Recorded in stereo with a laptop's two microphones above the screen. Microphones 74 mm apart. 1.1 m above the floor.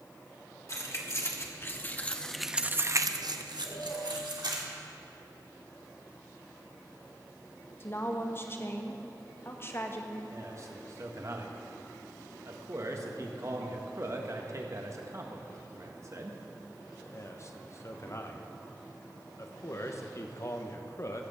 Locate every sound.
0.7 s keys jangling: 45° left (ahead or behind), 1.9 m; by 4.6 s 80° right, 1.8 m
3.6 s a piano: 70° left (ahead or behind), 4 m
7.8 s a woman speaking: 35° left (ahead or behind), 1.3 m
10.3 s a man speaking: 45° right (ahead or behind), 1.5 m
17.1 s a man speaking: 40° left (ahead or behind), 1.1 m